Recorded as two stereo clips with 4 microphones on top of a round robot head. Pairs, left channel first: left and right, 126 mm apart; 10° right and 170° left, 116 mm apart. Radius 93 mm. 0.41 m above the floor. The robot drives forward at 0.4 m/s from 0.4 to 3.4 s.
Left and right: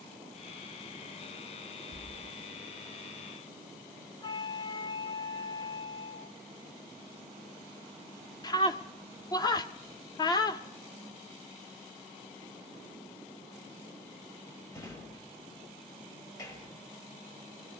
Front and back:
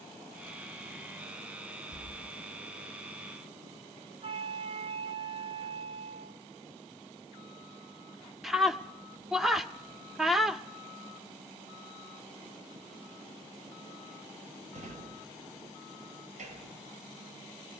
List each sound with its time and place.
1.9 s a door slam: 85° left, 7.5 m
4.2 s a flute: 140° left, 1.3 m
8.4 s a scream: 85° left, 1.2 m
14.7 s a drawer: 150° left, 6 m